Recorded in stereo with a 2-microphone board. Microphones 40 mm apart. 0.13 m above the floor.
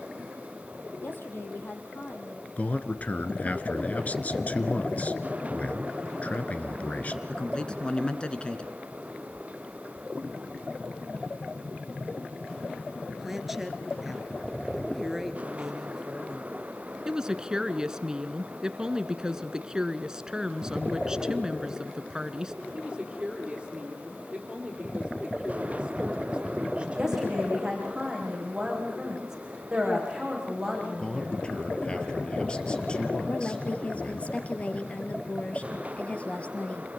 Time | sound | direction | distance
1.0 | a woman speaking | 65° left (ahead or behind) | 4 m
2.6 | a man speaking | 40° left (ahead or behind) | 1.5 m
7.3 | a man speaking | 25° left (ahead or behind) | 1.9 m
13.2 | a woman speaking | 5° right (ahead or behind) | 2 m
17.1 | a woman speaking | 20° right (ahead or behind) | 1.2 m
22.7 | a woman speaking | 25° right (ahead or behind) | 3 m
27.0 | a woman speaking | 15° right (ahead or behind) | 8.5 m
31.0 | a man speaking | 25° left (ahead or behind) | 2.5 m
33.3 | a woman speaking | 35° left (ahead or behind) | 2.5 m